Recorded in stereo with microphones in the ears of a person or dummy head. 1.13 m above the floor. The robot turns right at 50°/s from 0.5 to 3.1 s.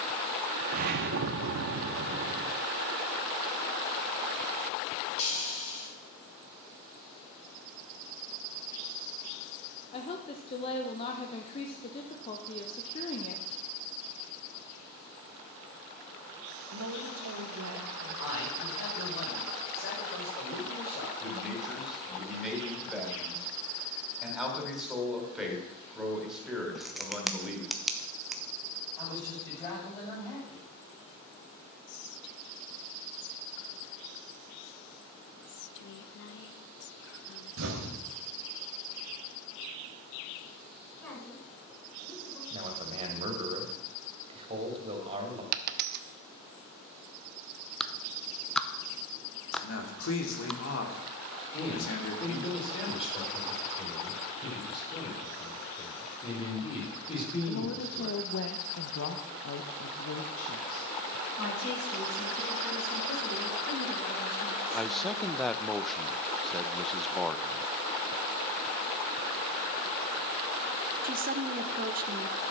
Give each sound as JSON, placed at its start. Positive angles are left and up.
{"t": 0.7, "sound": "a whoosh", "azimuth_deg": -130, "distance_m": 0.8}
{"t": 5.2, "sound": "frying", "side_deg": 35, "distance_m": 3.0}
{"t": 9.9, "sound": "a woman speaking", "side_deg": 30, "distance_m": 1.1}
{"t": 16.7, "sound": "a woman speaking", "side_deg": -80, "distance_m": 3.0}
{"t": 18.2, "sound": "a man speaking", "side_deg": 55, "distance_m": 5.0}
{"t": 21.2, "sound": "a man speaking", "side_deg": -10, "distance_m": 3.5}
{"t": 26.8, "sound": "a crack", "side_deg": 0, "distance_m": 0.8}
{"t": 29.0, "sound": "a man speaking", "side_deg": 30, "distance_m": 8.0}
{"t": 31.9, "sound": "whispering", "side_deg": 60, "distance_m": 0.7}
{"t": 37.6, "sound": "an explosion", "side_deg": -75, "distance_m": 2.0}
{"t": 41.0, "sound": "a woman speaking", "side_deg": 15, "distance_m": 6.0}
{"t": 42.5, "sound": "a man speaking", "side_deg": -35, "distance_m": 2.5}
{"t": 45.5, "sound": "a dropped coin", "side_deg": -50, "distance_m": 0.6}
{"t": 47.8, "sound": "a clap", "side_deg": 0, "distance_m": 0.5}
{"t": 49.5, "sound": "a man speaking", "side_deg": 75, "distance_m": 2.5}
{"t": 51.5, "sound": "a man speaking", "side_deg": 35, "distance_m": 5.0}
{"t": 57.5, "sound": "a woman speaking", "side_deg": 65, "distance_m": 1.0}
{"t": 61.4, "sound": "a woman speaking", "side_deg": 75, "distance_m": 7.5}
{"t": 64.7, "sound": "a man speaking", "side_deg": 5, "distance_m": 0.5}
{"t": 71.0, "sound": "a woman speaking", "side_deg": -40, "distance_m": 0.9}